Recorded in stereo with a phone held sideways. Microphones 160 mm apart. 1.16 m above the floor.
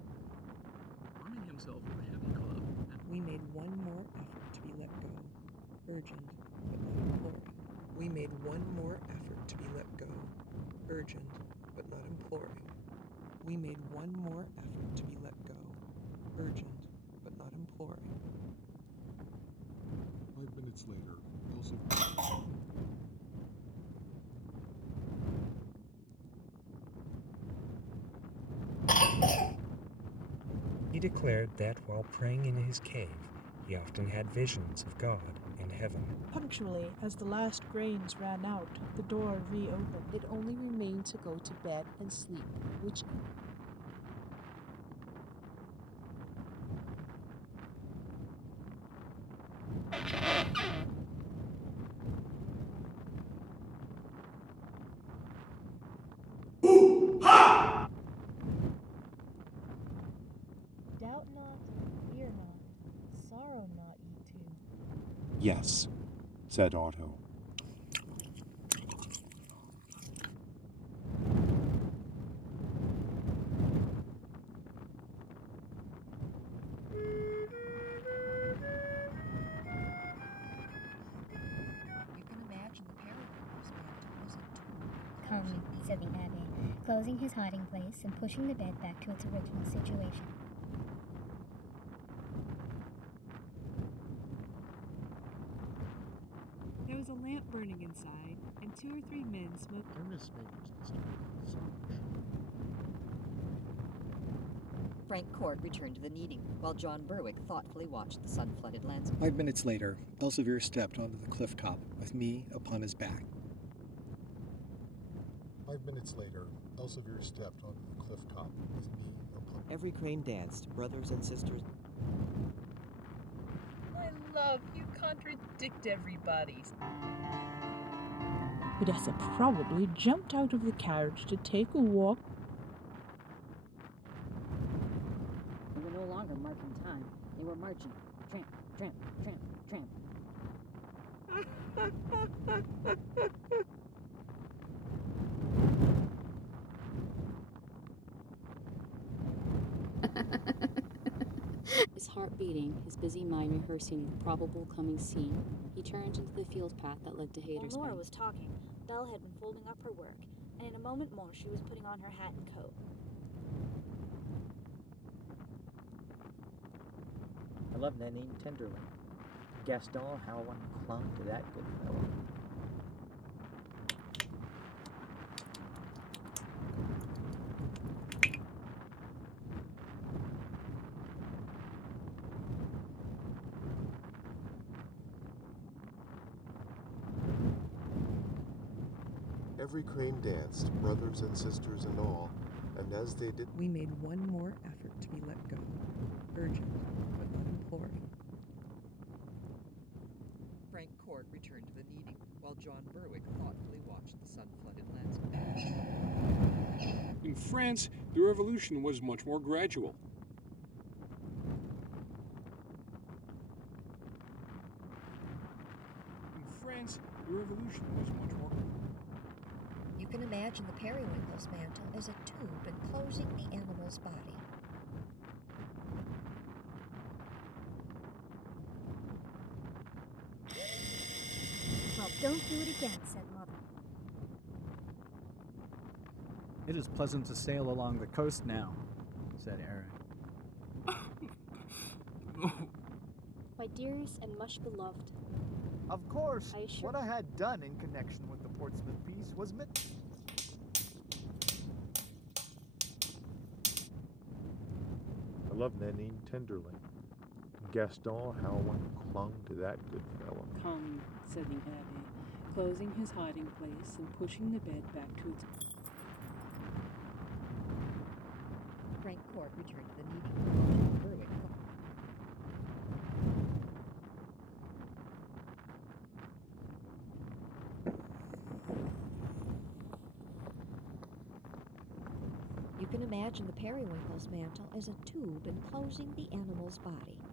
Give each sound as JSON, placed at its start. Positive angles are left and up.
{"t": 1.2, "sound": "a man speaking", "side_deg": 5}
{"t": 3.1, "sound": "a woman speaking", "side_deg": -45}
{"t": 8.0, "sound": "a woman speaking", "side_deg": -80}
{"t": 13.4, "sound": "a woman speaking", "side_deg": -45}
{"t": 20.4, "sound": "a man speaking", "side_deg": 40}
{"t": 21.9, "sound": "a cough", "side_deg": -55}
{"t": 28.9, "sound": "a cough", "side_deg": 60}
{"t": 30.9, "sound": "a man speaking", "side_deg": -75}
{"t": 36.3, "sound": "a woman speaking", "side_deg": -35}
{"t": 40.1, "sound": "a woman speaking", "side_deg": -30}
{"t": 49.9, "sound": "a squeak", "side_deg": -5}
{"t": 56.6, "sound": "a shout", "side_deg": 0}
{"t": 61.0, "sound": "a woman speaking", "side_deg": -55}
{"t": 65.4, "sound": "a man speaking", "side_deg": -50}
{"t": 67.6, "sound": "chewing", "side_deg": -70}
{"t": 76.9, "sound": "a flute", "side_deg": 70}
{"t": 82.2, "sound": "a woman speaking", "side_deg": -70}
{"t": 85.2, "sound": "a woman speaking", "side_deg": 60}
{"t": 96.9, "sound": "a woman speaking", "side_deg": 55}
{"t": 99.9, "sound": "a man speaking", "side_deg": 5}
{"t": 105.1, "sound": "a woman speaking", "side_deg": 40}
{"t": 109.2, "sound": "a man speaking", "side_deg": -80}
{"t": 115.7, "sound": "a man speaking", "side_deg": 30}
{"t": 119.7, "sound": "a man speaking", "side_deg": -40}
{"t": 123.9, "sound": "a woman speaking", "side_deg": -85}
{"t": 126.8, "sound": "a piano", "side_deg": -20}
{"t": 128.8, "sound": "a woman speaking", "side_deg": -35}
{"t": 135.8, "sound": "a man speaking", "side_deg": -35}
{"t": 141.3, "sound": "laughter", "side_deg": -85}
{"t": 150.0, "sound": "laughter", "side_deg": 25}
{"t": 152.0, "sound": "a woman speaking", "side_deg": -45}
{"t": 157.6, "sound": "a woman speaking", "side_deg": 45}
{"t": 167.7, "sound": "a man speaking", "side_deg": -30}
{"t": 173.9, "sound": "crushing", "side_deg": 5}
{"t": 189.6, "sound": "a man speaking", "side_deg": 30}
{"t": 193.6, "sound": "a woman speaking", "side_deg": 70}
{"t": 200.7, "sound": "a woman speaking", "side_deg": -80}
{"t": 205.3, "sound": "a bird", "side_deg": -80}
{"t": 207.2, "sound": "a man speaking", "side_deg": -65}
{"t": 216.3, "sound": "a man speaking", "side_deg": 65}
{"t": 220.0, "sound": "a woman speaking", "side_deg": -70}
{"t": 230.5, "sound": "a drill", "side_deg": -55}
{"t": 232.0, "sound": "a woman speaking", "side_deg": 15}
{"t": 236.7, "sound": "a man speaking", "side_deg": -20}
{"t": 240.9, "sound": "crying", "side_deg": 10}
{"t": 243.6, "sound": "a woman speaking", "side_deg": -35}
{"t": 245.9, "sound": "a man speaking", "side_deg": -25}
{"t": 249.8, "sound": "a pop", "side_deg": -50}
{"t": 255.5, "sound": "a man speaking", "side_deg": 0}
{"t": 260.6, "sound": "a woman speaking", "side_deg": 55}
{"t": 265.5, "sound": "keys jangling", "side_deg": 35}
{"t": 269.0, "sound": "a woman speaking", "side_deg": 60}
{"t": 277.9, "sound": "footsteps", "side_deg": -20}
{"t": 282.8, "sound": "a woman speaking", "side_deg": -40}